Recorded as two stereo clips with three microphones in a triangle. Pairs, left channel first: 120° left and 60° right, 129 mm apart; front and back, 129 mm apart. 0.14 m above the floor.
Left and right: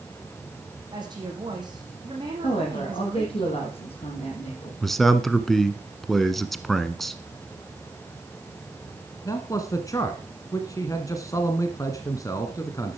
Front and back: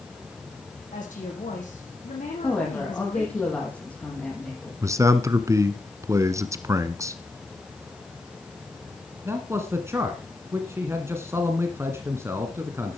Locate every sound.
0.9 s a woman speaking: 5° right, 6 m
2.4 s a woman speaking: 80° left, 6.5 m
4.8 s a man speaking: 155° right, 1.1 m
9.2 s a man speaking: 140° left, 1.5 m